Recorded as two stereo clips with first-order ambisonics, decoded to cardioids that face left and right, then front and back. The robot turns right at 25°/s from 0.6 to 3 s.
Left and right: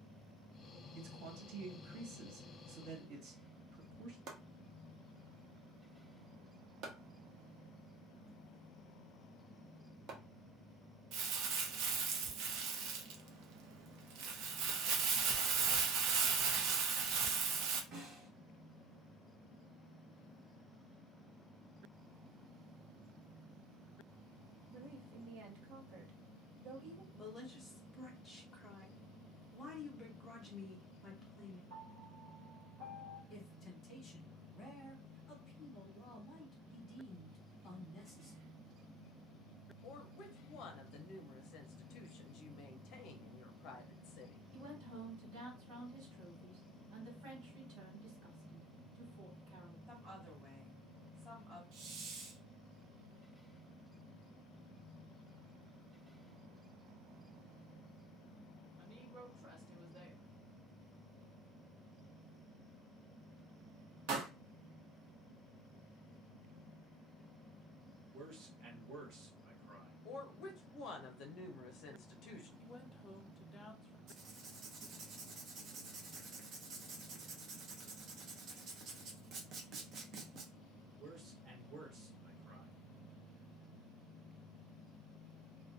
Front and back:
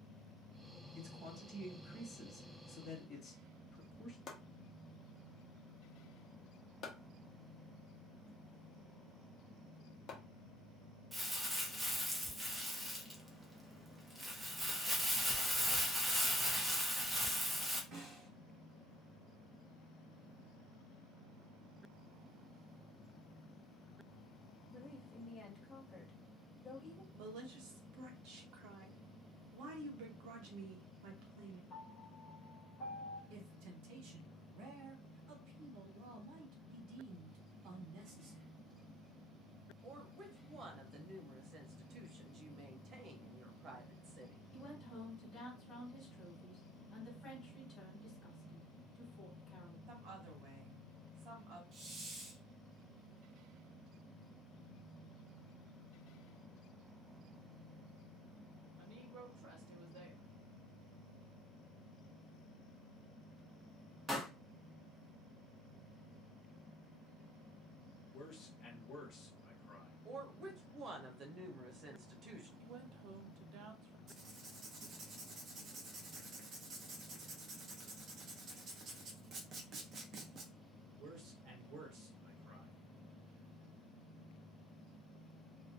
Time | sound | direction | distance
0.9 | a man speaking | 125° right | 1.5 m
4.3 | chopping | 50° right | 0.7 m
11.1 | crumpling | 100° right | 0.6 m
17.9 | a snare drum | 135° right | 1.4 m
24.7 | a woman speaking | 80° right | 0.9 m
27.1 | a woman speaking | 175° left | 1.0 m
31.7 | a piano | 55° right | 1.3 m
33.3 | a man speaking | 165° left | 1.0 m
39.8 | a woman speaking | 125° left | 0.7 m
44.5 | a woman speaking | 80° right | 1.5 m
49.9 | a woman speaking | 175° right | 1.2 m
51.7 | a hiss | 125° right | 0.7 m
58.8 | a woman speaking | 145° right | 0.9 m
64.1 | a pop | 105° right | 0.8 m
68.1 | a man speaking | 60° right | 1.1 m
70.0 | a woman speaking | 130° left | 0.7 m
72.6 | a woman speaking | 160° left | 0.6 m
74.1 | writing | 135° right | 0.6 m
81.0 | a man speaking | 145° right | 1.2 m